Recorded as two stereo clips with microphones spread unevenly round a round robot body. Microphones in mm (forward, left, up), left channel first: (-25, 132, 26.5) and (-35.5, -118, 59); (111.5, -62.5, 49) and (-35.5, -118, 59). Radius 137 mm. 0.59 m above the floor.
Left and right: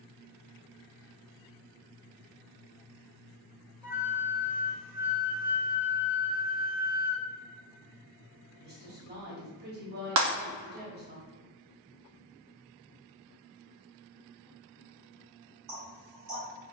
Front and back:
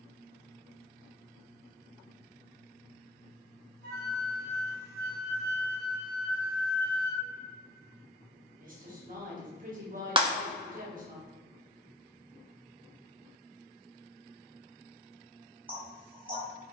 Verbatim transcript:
Mister Smythe is pretty wide awake to Jefferson.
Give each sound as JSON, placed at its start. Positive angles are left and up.
{"t": 3.8, "sound": "a flute", "azimuth_deg": -175, "distance_m": 1.1}
{"t": 8.6, "sound": "a woman speaking", "azimuth_deg": -140, "distance_m": 1.4}
{"t": 10.2, "sound": "breaking glass", "azimuth_deg": -100, "distance_m": 1.3}
{"t": 15.7, "sound": "knocking", "azimuth_deg": -100, "distance_m": 1.9}